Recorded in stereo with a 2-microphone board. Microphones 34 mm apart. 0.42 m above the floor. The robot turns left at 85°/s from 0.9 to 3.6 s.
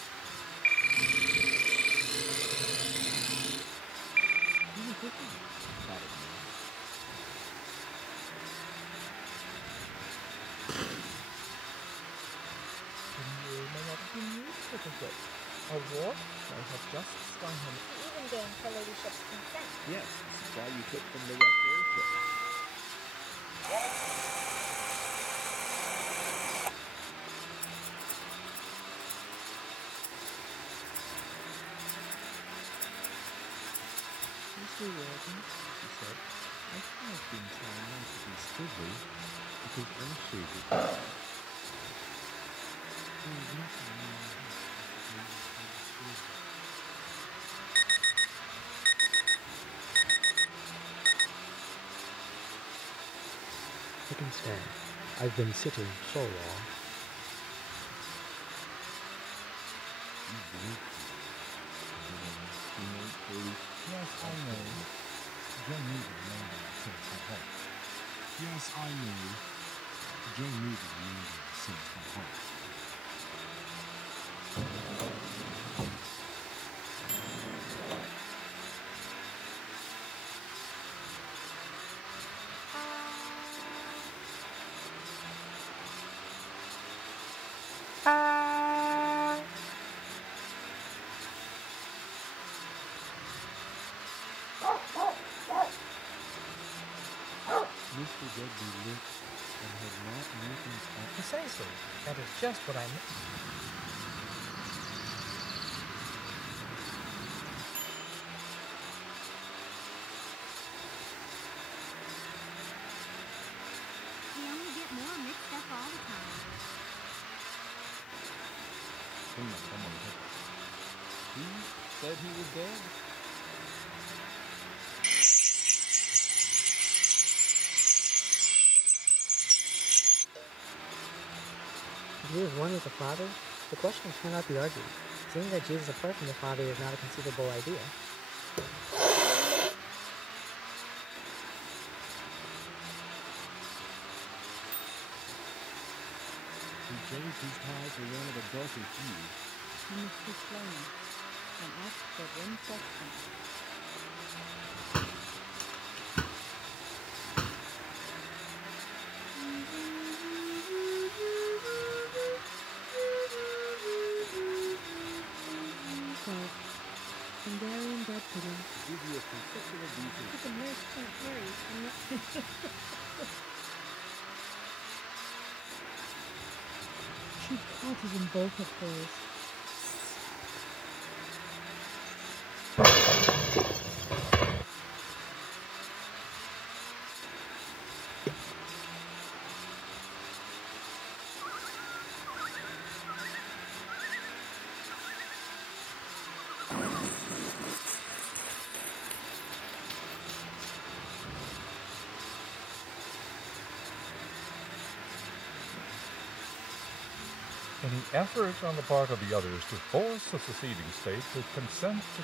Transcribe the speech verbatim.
A what? They have just sprung him. Even gained her ladyship's consent. Yes, this is why you took them the recreation. Mister Warden, she said, I have been trying not to be silly, because I'm sure you can. There's nothing in my house. I can stand. I've been sitting so long. Yes, I know. Joe Meaden made it since my home. Yes, I know. Joe Meaden made it since my home. Mister Dudley looked and had not noticed that. Precisely. That is just what I meant. We only get more mixed up all the time. Someone hit us. He said he was dead. He is one with the Father? The question cannot be argued, seeing that Jesus apart from the Father is not a conceivable idea. He changed his tie for one of a darker hue. He must be slain and asked for one question. Give you a consecutive reason. But the nurse can't carry and not she caught it in both of hers. Any effort on the part of the others to force the seceding state to consent to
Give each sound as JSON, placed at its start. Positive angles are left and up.
{"t": 0.6, "sound": "a phone ringing", "side_deg": 40}
{"t": 4.8, "sound": "a man speaking", "side_deg": -35}
{"t": 10.7, "sound": "a gunshot", "side_deg": -20}
{"t": 13.2, "sound": "a woman speaking", "side_deg": -50}
{"t": 17.9, "sound": "a woman speaking", "side_deg": -15}
{"t": 19.9, "sound": "a man speaking", "side_deg": 65}
{"t": 21.4, "sound": "a bell", "side_deg": 20}
{"t": 23.6, "sound": "a drill", "side_deg": 5}
{"t": 27.6, "sound": "breathing", "side_deg": 35}
{"t": 34.6, "sound": "a man speaking", "side_deg": -5}
{"t": 38.6, "sound": "a man speaking", "side_deg": -65}
{"t": 40.7, "sound": "an explosion", "side_deg": 30}
{"t": 43.2, "sound": "a man speaking", "side_deg": 75}
{"t": 47.8, "sound": "an alarm", "side_deg": 60}
{"t": 54.1, "sound": "a man speaking", "side_deg": 40}
{"t": 60.3, "sound": "a man speaking", "side_deg": -80}
{"t": 63.9, "sound": "a man speaking", "side_deg": -45}
{"t": 68.4, "sound": "a man speaking", "side_deg": 10}
{"t": 74.6, "sound": "a drawer", "side_deg": -25}
{"t": 77.1, "sound": "a microwave", "side_deg": -15}
{"t": 82.7, "sound": "a trumpet", "side_deg": 55}
{"t": 88.0, "sound": "a trumpet", "side_deg": 60}
{"t": 94.6, "sound": "a dog barking", "side_deg": 30}
{"t": 97.9, "sound": "a man speaking", "side_deg": -25}
{"t": 101.2, "sound": "a man speaking", "side_deg": 0}
{"t": 103.1, "sound": "a bird", "side_deg": 10}
{"t": 107.8, "sound": "a microwave", "side_deg": -80}
{"t": 114.3, "sound": "a woman speaking", "side_deg": 60}
{"t": 119.4, "sound": "a man speaking", "side_deg": -60}
{"t": 125.0, "sound": "a drill", "side_deg": -25}
{"t": 130.3, "sound": "a cowbell", "side_deg": 15}
{"t": 132.2, "sound": "a man speaking", "side_deg": -10}
{"t": 138.6, "sound": "a hiss", "side_deg": -40}
{"t": 144.7, "sound": "a microwave", "side_deg": -35}
{"t": 146.9, "sound": "a man speaking", "side_deg": 5}
{"t": 149.9, "sound": "a woman speaking", "side_deg": 55}
{"t": 154.9, "sound": "a door slam", "side_deg": 35}
{"t": 159.3, "sound": "a flute", "side_deg": -80}
{"t": 166.3, "sound": "a woman speaking", "side_deg": -75}
{"t": 168.8, "sound": "a man speaking", "side_deg": 75}
{"t": 170.3, "sound": "a woman speaking", "side_deg": 15}
{"t": 172.0, "sound": "a giggle", "side_deg": 5}
{"t": 177.4, "sound": "a woman speaking", "side_deg": -15}
{"t": 179.8, "sound": "whispering", "side_deg": 30}
{"t": 182.8, "sound": "breaking glass", "side_deg": 50}
{"t": 188.3, "sound": "a splash", "side_deg": 25}
{"t": 191.4, "sound": "a bird", "side_deg": 0}
{"t": 196.7, "sound": "running footsteps", "side_deg": 50}
{"t": 200.9, "sound": "a cupboard door", "side_deg": -80}
{"t": 207.8, "sound": "a man speaking", "side_deg": -40}